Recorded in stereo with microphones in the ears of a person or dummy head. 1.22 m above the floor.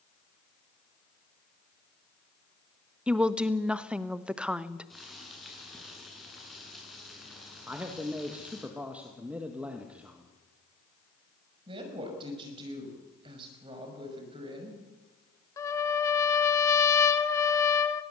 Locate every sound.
3.1 s a woman speaking: centre (ahead or behind), 0.8 m
4.9 s boiling: centre (ahead or behind), 7.5 m
7.7 s a man speaking: 10° right (ahead or behind), 1.7 m
11.7 s a woman speaking: 30° right (ahead or behind), 6 m
15.6 s a trumpet: 15° left (ahead or behind), 1.0 m